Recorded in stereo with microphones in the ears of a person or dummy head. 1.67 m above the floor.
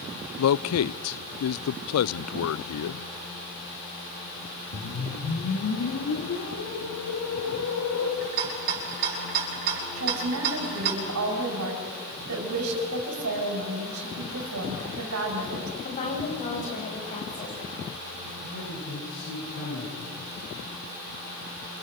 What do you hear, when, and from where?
0.4 s a man speaking: 75° left (ahead or behind), 0.6 m
4.7 s a whoosh: 75° left (ahead or behind), 3 m
8.2 s a rattle: 55° right (ahead or behind), 6 m
9.9 s a woman speaking: 75° right (ahead or behind), 7 m
15.8 s a woman speaking: 40° left (ahead or behind), 8.5 m
18.4 s a man speaking: 90° left, 9.5 m